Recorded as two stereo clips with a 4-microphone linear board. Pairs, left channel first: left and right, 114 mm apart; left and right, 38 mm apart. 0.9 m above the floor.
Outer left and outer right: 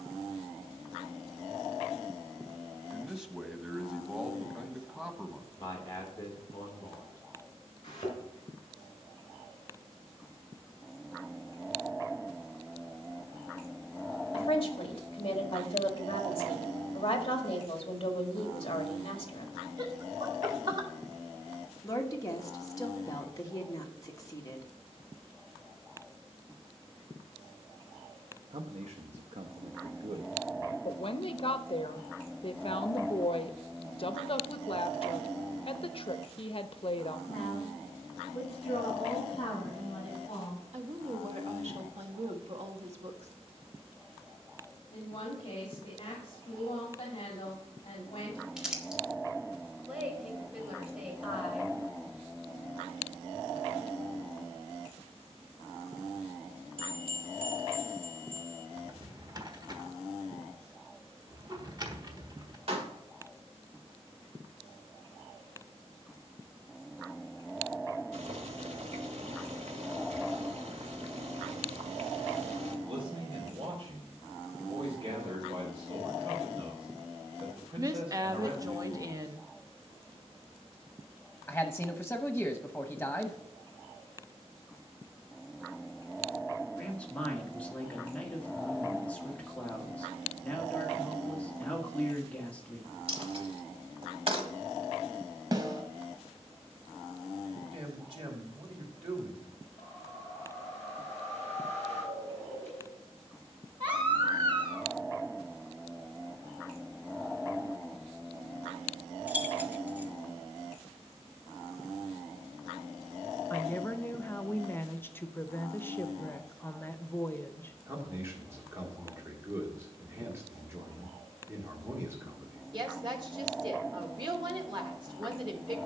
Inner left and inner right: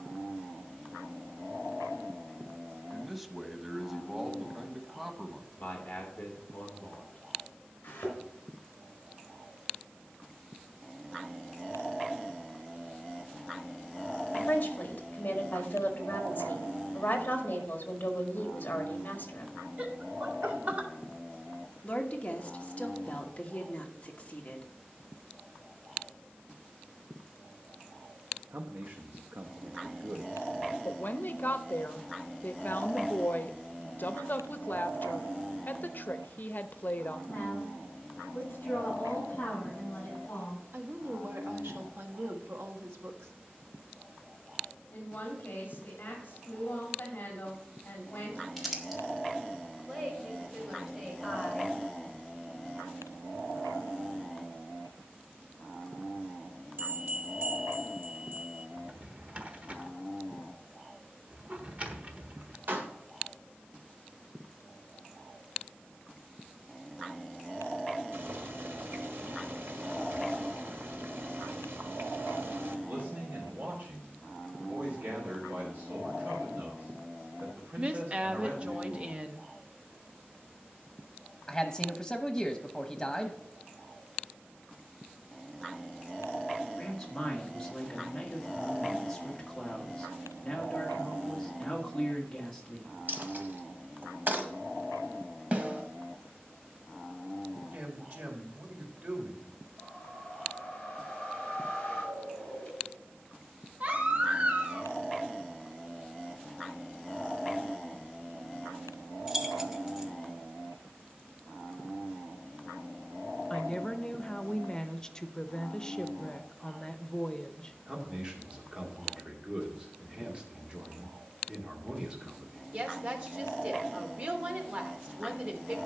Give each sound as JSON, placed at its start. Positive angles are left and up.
{"t": 2.9, "sound": "a man speaking", "side_deg": -5, "distance_m": 1.1}
{"t": 5.6, "sound": "a man speaking", "side_deg": 25, "distance_m": 3.5}
{"t": 7.8, "sound": "a thud", "side_deg": 40, "distance_m": 4.5}
{"t": 14.3, "sound": "a woman speaking", "side_deg": 50, "distance_m": 1.7}
{"t": 19.8, "sound": "laughter", "side_deg": -40, "distance_m": 1.8}
{"t": 21.8, "sound": "a woman speaking", "side_deg": 30, "distance_m": 1.4}
{"t": 28.5, "sound": "a man speaking", "side_deg": -70, "distance_m": 0.8}
{"t": 30.9, "sound": "a woman speaking", "side_deg": 55, "distance_m": 0.7}
{"t": 37.3, "sound": "a woman speaking", "side_deg": 55, "distance_m": 6.0}
{"t": 40.7, "sound": "a woman speaking", "side_deg": -70, "distance_m": 1.4}
{"t": 44.9, "sound": "a woman speaking", "side_deg": 50, "distance_m": 2.5}
{"t": 48.6, "sound": "crumpling", "side_deg": -5, "distance_m": 1.8}
{"t": 49.9, "sound": "a woman speaking", "side_deg": -10, "distance_m": 4.0}
{"t": 56.8, "sound": "a bell", "side_deg": -50, "distance_m": 1.1}
{"t": 58.8, "sound": "a drawer", "side_deg": -35, "distance_m": 1.3}
{"t": 62.7, "sound": "a pop", "side_deg": -60, "distance_m": 2.0}
{"t": 68.1, "sound": "boiling", "side_deg": -75, "distance_m": 1.4}
{"t": 72.9, "sound": "a man speaking", "side_deg": -60, "distance_m": 3.0}
{"t": 77.8, "sound": "a woman speaking", "side_deg": -30, "distance_m": 0.8}
{"t": 81.5, "sound": "a man speaking", "side_deg": 10, "distance_m": 0.8}
{"t": 86.8, "sound": "a man speaking", "side_deg": 10, "distance_m": 2.0}
{"t": 93.1, "sound": "a dropped coin", "side_deg": -55, "distance_m": 1.4}
{"t": 95.5, "sound": "a snare drum", "side_deg": -40, "distance_m": 1.7}
{"t": 97.7, "sound": "a man speaking", "side_deg": -50, "distance_m": 2.0}
{"t": 99.8, "sound": "a whoosh", "side_deg": 20, "distance_m": 4.5}
{"t": 103.8, "sound": "a baby crying", "side_deg": -45, "distance_m": 2.5}
{"t": 109.3, "sound": "keys jangling", "side_deg": -15, "distance_m": 0.7}
{"t": 113.5, "sound": "a woman speaking", "side_deg": 20, "distance_m": 0.7}
{"t": 117.9, "sound": "a man speaking", "side_deg": -25, "distance_m": 2.0}
{"t": 122.7, "sound": "a woman speaking", "side_deg": -40, "distance_m": 1.4}